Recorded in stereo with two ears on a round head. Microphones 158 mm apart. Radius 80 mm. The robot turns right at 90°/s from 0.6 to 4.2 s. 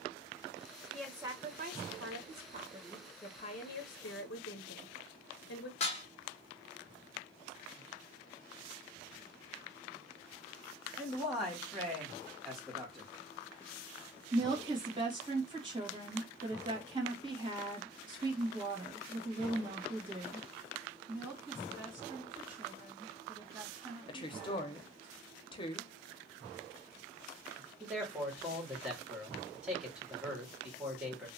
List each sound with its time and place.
0.9 s a woman speaking: 170° left, 0.6 m; by 5.7 s 100° left, 0.6 m
5.8 s dishes clattering: 40° left (ahead or behind), 0.9 m
11.0 s a man speaking: centre (ahead or behind), 1.9 m
14.3 s a woman speaking: 30° right (ahead or behind), 1.7 m
21.1 s a woman speaking: 15° right (ahead or behind), 2 m
24.1 s a woman speaking: 30° left (ahead or behind), 0.7 m
27.8 s a man speaking: 5° right (ahead or behind), 1.7 m